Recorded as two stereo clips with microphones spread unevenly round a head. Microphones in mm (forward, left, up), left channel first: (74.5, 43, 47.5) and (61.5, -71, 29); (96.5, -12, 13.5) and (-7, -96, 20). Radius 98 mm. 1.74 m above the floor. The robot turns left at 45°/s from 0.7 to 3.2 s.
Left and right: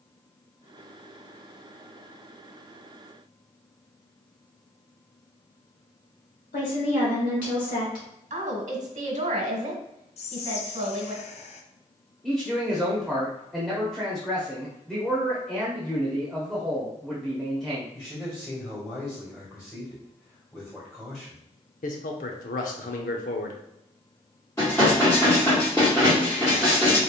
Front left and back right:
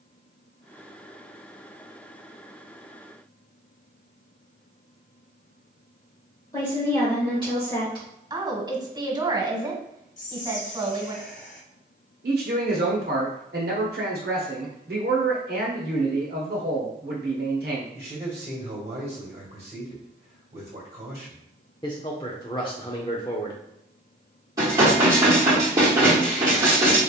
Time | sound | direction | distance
6.5 | a woman speaking | 110° left | 1.4 m
8.3 | a woman speaking | 85° right | 1.4 m
10.2 | whispering | 85° left | 0.5 m
12.2 | a man speaking | 170° left | 1.0 m
17.9 | a man speaking | 160° left | 1.8 m
21.8 | a man speaking | 110° left | 0.6 m
24.6 | dishes clattering | 150° left | 1.7 m